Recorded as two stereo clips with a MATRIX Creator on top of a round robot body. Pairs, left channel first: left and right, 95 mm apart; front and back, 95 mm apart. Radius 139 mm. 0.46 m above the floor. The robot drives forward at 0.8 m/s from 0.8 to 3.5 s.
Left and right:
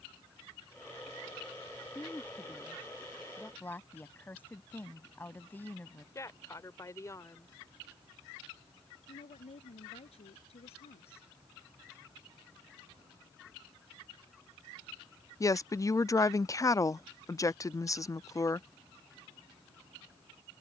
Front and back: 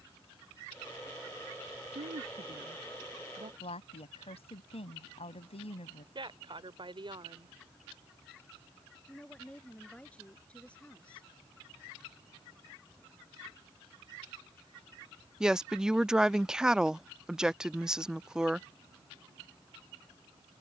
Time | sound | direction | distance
1.9 | a woman speaking | 165° left | ?
3.6 | a woman speaking | 20° left | ?
6.2 | a woman speaking | 150° left | ?
9.1 | a woman speaking | 80° left | ?
15.4 | a woman speaking | 100° left | ?